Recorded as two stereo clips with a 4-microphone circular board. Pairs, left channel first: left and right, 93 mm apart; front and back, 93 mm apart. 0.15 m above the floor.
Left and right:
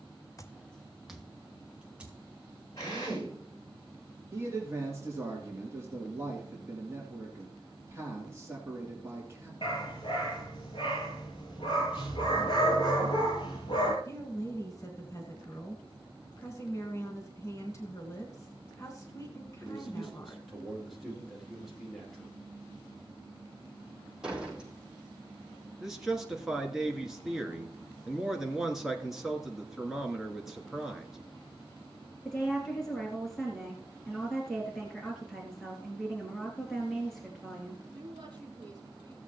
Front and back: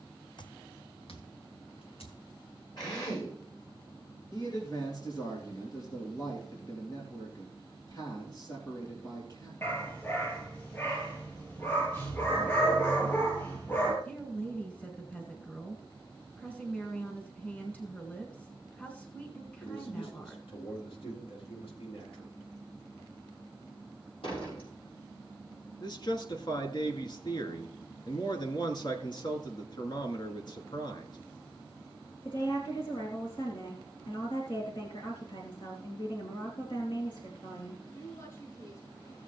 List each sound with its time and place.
0.4 s footsteps: 35° left, 0.6 m; by 2.2 s 15° right, 3 m
2.8 s a drill: 40° left, 5.5 m
4.3 s a man speaking: 35° right, 3 m
9.6 s a dog barking: 60° left, 5.5 m
14.1 s a woman speaking: 60° left, 1.8 m
19.6 s a man speaking: straight ahead, 5 m
24.2 s a door slam: 10° right, 5 m
25.8 s a man speaking: 10° right, 1.8 m
32.2 s a woman speaking: straight ahead, 2.5 m
37.9 s a woman speaking: 55° right, 5 m